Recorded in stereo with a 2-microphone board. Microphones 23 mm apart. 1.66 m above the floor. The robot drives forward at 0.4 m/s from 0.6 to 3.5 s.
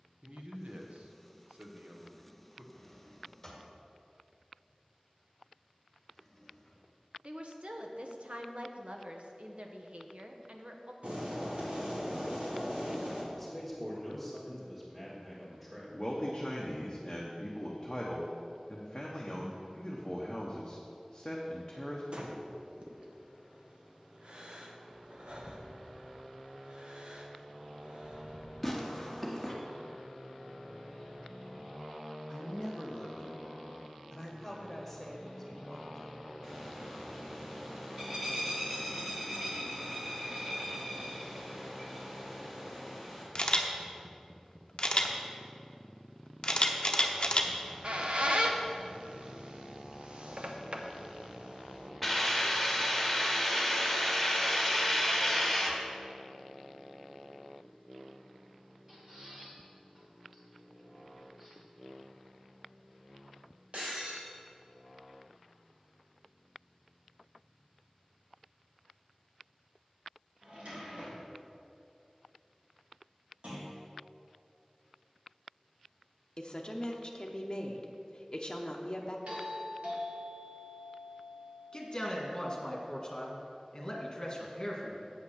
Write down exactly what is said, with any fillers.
"Can you do this?" said the other, quickly. They were still at this time like lovers in their behavior and were The spaceport knows something's of this madman on the trail. Wealthy Chinese and people of title and family-owned beautiful houses set in terraced I never loved you, but I, how could I say things before I did? If such a match can be made, it shall not be a ba- Get down at once, my poor child, and let me dress your hair for you.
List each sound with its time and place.
0.2 s a man speaking: 65° right (ahead or behind), 1.2 m
2.7 s a drawer: 15° left (ahead or behind), 1.6 m
7.2 s a woman speaking: 65° right (ahead or behind), 0.9 m
11.0 s boiling: 75° right (ahead or behind), 3 m
13.3 s a man speaking: 5° left (ahead or behind), 1.6 m
15.9 s a man speaking: 15° left (ahead or behind), 0.9 m
22.1 s breathing: 55° right (ahead or behind), 0.9 m
28.6 s tearing paper: 5° left (ahead or behind), 1.3 m
32.3 s a man speaking: centre (ahead or behind), 0.8 m
34.4 s a woman speaking: 10° left (ahead or behind), 1.9 m
36.4 s a bird: 25° right (ahead or behind), 2.5 m
43.4 s a camera shutter: 40° left (ahead or behind), 0.8 m
47.5 s a squeak: 45° right (ahead or behind), 0.8 m
52.0 s a hiss: centre (ahead or behind), 1.4 m
58.9 s a squeak: 20° right (ahead or behind), 2.5 m
63.7 s breaking glass: 60° right (ahead or behind), 3.5 m
70.4 s a drawer: 65° right (ahead or behind), 3 m
73.4 s a clunk: 65° right (ahead or behind), 3 m
76.4 s a woman speaking: 35° left (ahead or behind), 0.8 m
79.3 s a doorbell: 80° right, 2.5 m
81.7 s a man speaking: 30° left (ahead or behind), 1.9 m